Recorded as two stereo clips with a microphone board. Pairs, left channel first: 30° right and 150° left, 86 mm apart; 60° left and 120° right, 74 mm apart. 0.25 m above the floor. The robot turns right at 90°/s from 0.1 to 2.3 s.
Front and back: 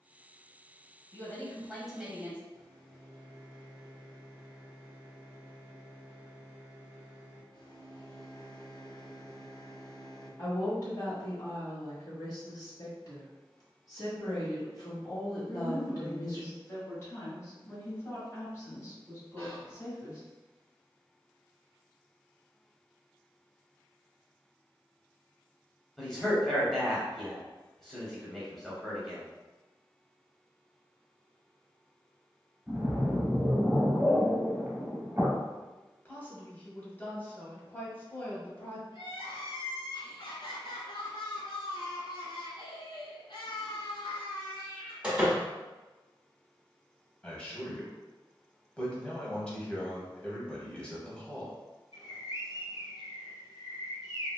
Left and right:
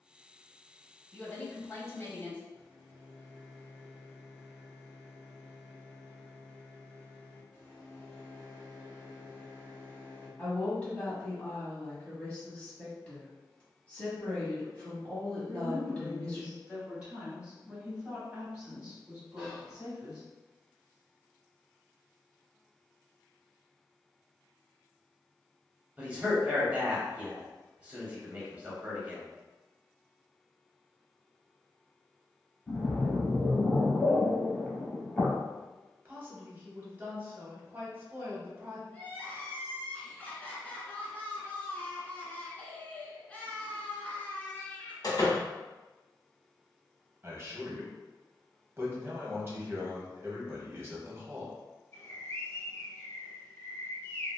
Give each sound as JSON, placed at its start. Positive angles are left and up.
{"t": 1.1, "sound": "a woman speaking", "azimuth_deg": -5, "distance_m": 1.0}
{"t": 2.5, "sound": "a microwave", "azimuth_deg": 180, "distance_m": 0.9}
{"t": 7.5, "sound": "a microwave", "azimuth_deg": -5, "distance_m": 1.8}
{"t": 10.4, "sound": "a woman speaking", "azimuth_deg": -10, "distance_m": 1.8}
{"t": 15.5, "sound": "a woman speaking", "azimuth_deg": -55, "distance_m": 1.9}
{"t": 19.4, "sound": "whispering", "azimuth_deg": -55, "distance_m": 1.7}
{"t": 26.0, "sound": "a man speaking", "azimuth_deg": -105, "distance_m": 0.9}
{"t": 32.7, "sound": "a splash", "azimuth_deg": 120, "distance_m": 1.7}
{"t": 36.0, "sound": "a woman speaking", "azimuth_deg": -80, "distance_m": 1.1}
{"t": 38.9, "sound": "crying", "azimuth_deg": -10, "distance_m": 0.8}
{"t": 45.0, "sound": "a door slam", "azimuth_deg": 75, "distance_m": 1.2}
{"t": 47.2, "sound": "a man speaking", "azimuth_deg": -100, "distance_m": 1.1}
{"t": 51.9, "sound": "a bird", "azimuth_deg": 5, "distance_m": 1.4}